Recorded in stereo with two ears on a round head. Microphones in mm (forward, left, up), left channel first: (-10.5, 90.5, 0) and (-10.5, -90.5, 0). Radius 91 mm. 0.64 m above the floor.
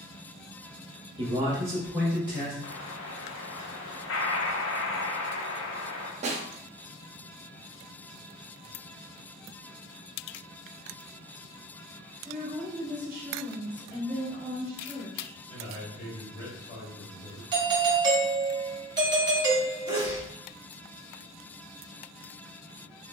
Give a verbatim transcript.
He wrought his appointed task. We are going to visit Sherwin's and then on to church. And I have painted red fireworks.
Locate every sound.
1.2 s a man speaking: 20° right (ahead or behind), 0.6 m; by 2.5 s centre (ahead or behind), 0.9 m
2.6 s an explosion: 65° left (ahead or behind), 0.5 m
6.2 s a snare drum: 35° right (ahead or behind), 0.6 m
12.2 s a woman speaking: 10° right (ahead or behind), 0.9 m
15.5 s a man speaking: 45° left (ahead or behind), 1.9 m
17.5 s a doorbell: 20° right (ahead or behind), 1.0 m
19.9 s a sneeze: 50° left (ahead or behind), 1.9 m